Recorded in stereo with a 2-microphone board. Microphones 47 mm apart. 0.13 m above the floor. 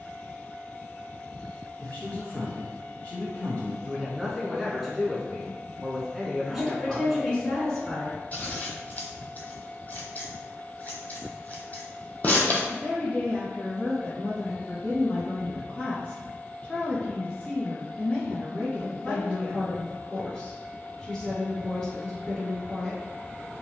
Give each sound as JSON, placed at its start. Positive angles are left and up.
{"t": 1.8, "sound": "a man speaking", "side_deg": 35, "distance_m": 1.8}
{"t": 3.8, "sound": "a man speaking", "side_deg": -5, "distance_m": 1.1}
{"t": 6.5, "sound": "a woman speaking", "side_deg": 20, "distance_m": 1.4}
{"t": 8.3, "sound": "scissors", "side_deg": 35, "distance_m": 0.7}
{"t": 12.7, "sound": "a woman speaking", "side_deg": 25, "distance_m": 1.5}
{"t": 18.8, "sound": "a woman speaking", "side_deg": 15, "distance_m": 1.8}